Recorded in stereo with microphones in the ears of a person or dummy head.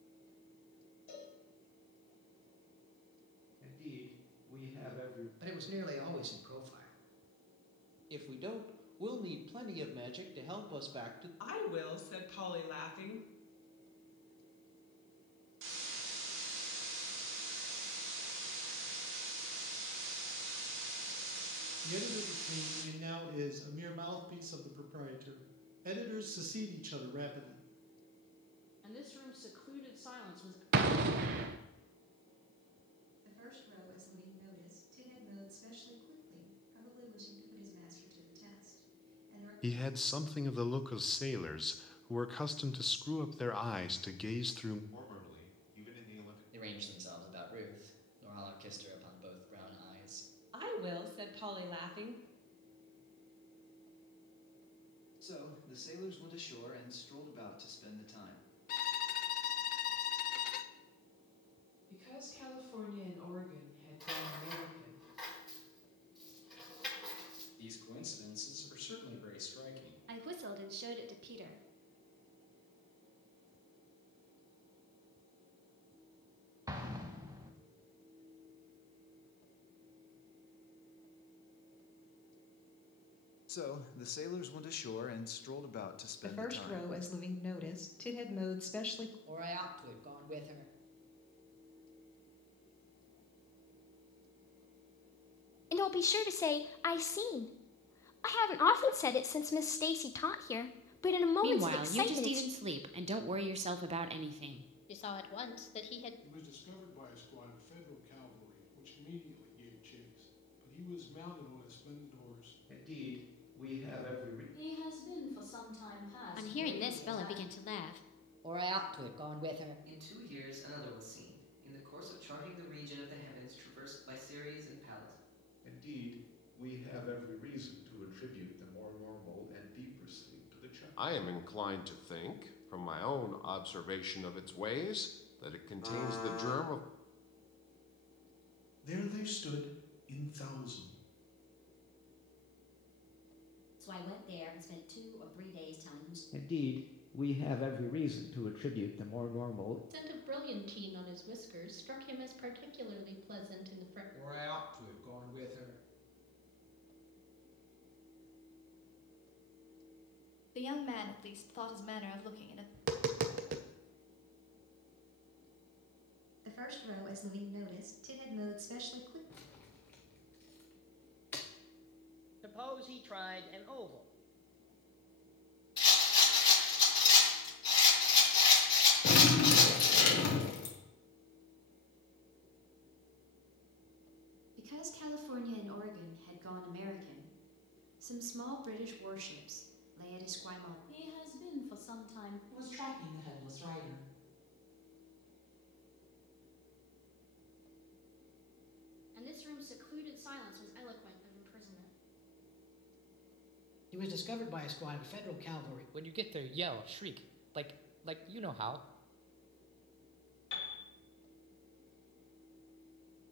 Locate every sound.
1.1 s a cowbell: 60° left (ahead or behind), 4 m
3.6 s a man speaking: 10° right (ahead or behind), 4 m
5.4 s a man speaking: 65° right (ahead or behind), 1.6 m
8.1 s a woman speaking: 25° right (ahead or behind), 1.1 m
11.4 s a woman speaking: 80° left, 1.9 m
15.6 s a hiss: 65° right (ahead or behind), 1.9 m
21.8 s a man speaking: 45° right (ahead or behind), 1.2 m
28.8 s a woman speaking: 5° left (ahead or behind), 1.0 m
30.7 s an explosion: 45° right (ahead or behind), 0.5 m
33.2 s a woman speaking: 55° right (ahead or behind), 3.5 m
39.6 s a man speaking: centre (ahead or behind), 0.7 m
44.9 s a man speaking: 35° left (ahead or behind), 4 m
46.5 s a man speaking: 40° right (ahead or behind), 1.8 m
50.5 s a woman speaking: 25° right (ahead or behind), 1.5 m
55.2 s a man speaking: 35° left (ahead or behind), 3.5 m
58.7 s a violin: 45° left (ahead or behind), 0.6 m
61.9 s a woman speaking: 5° right (ahead or behind), 4.5 m
64.0 s a rattle: centre (ahead or behind), 6 m
67.6 s a man speaking: 80° left, 3.5 m
70.1 s a woman speaking: 60° right (ahead or behind), 1.0 m
76.7 s an explosion: 15° right (ahead or behind), 0.8 m
83.5 s a man speaking: 50° left (ahead or behind), 0.8 m
86.2 s a woman speaking: 10° left (ahead or behind), 1.4 m
89.3 s a woman speaking: 45° right (ahead or behind), 1.5 m
95.7 s a woman speaking: 15° left (ahead or behind), 0.5 m
101.4 s a woman speaking: 30° right (ahead or behind), 0.6 m
104.9 s a woman speaking: 35° left (ahead or behind), 1.1 m
106.2 s a man speaking: 40° left (ahead or behind), 2.0 m
112.7 s a man speaking: 5° left (ahead or behind), 5 m
114.5 s a woman speaking: 20° left (ahead or behind), 5 m
116.4 s a woman speaking: 40° left (ahead or behind), 0.7 m
118.4 s a woman speaking: 25° right (ahead or behind), 0.8 m
119.8 s a man speaking: 55° right (ahead or behind), 2.5 m
125.6 s a man speaking: 75° left (ahead or behind), 4 m
131.0 s a man speaking: 25° left (ahead or behind), 0.7 m
135.8 s typing on a keyboard: 25° left (ahead or behind), 6.5 m
138.8 s a man speaking: 50° left (ahead or behind), 2 m
143.8 s a woman speaking: 40° left (ahead or behind), 1.9 m
146.3 s a man speaking: 25° left (ahead or behind), 0.6 m
149.9 s a woman speaking: 55° right (ahead or behind), 1.9 m
154.1 s a woman speaking: 20° right (ahead or behind), 5 m
160.6 s a woman speaking: 40° left (ahead or behind), 1.0 m
162.7 s tapping: 45° right (ahead or behind), 0.6 m
166.4 s a woman speaking: 75° right (ahead or behind), 1.7 m
169.3 s keys jangling: 10° left (ahead or behind), 0.7 m
172.4 s a man speaking: 5° right (ahead or behind), 0.5 m
175.8 s a rattle: 30° left (ahead or behind), 6 m
179.0 s dripping: 80° left, 2.5 m
184.6 s a woman speaking: 75° right (ahead or behind), 1.4 m
190.9 s a woman speaking: 40° left (ahead or behind), 1.2 m
192.5 s a woman speaking: 20° right (ahead or behind), 5 m
199.1 s a woman speaking: 15° right (ahead or behind), 2.5 m
203.9 s a man speaking: 5° left (ahead or behind), 1.7 m
205.9 s a man speaking: 35° right (ahead or behind), 0.5 m
210.5 s a piano: 60° left (ahead or behind), 3.5 m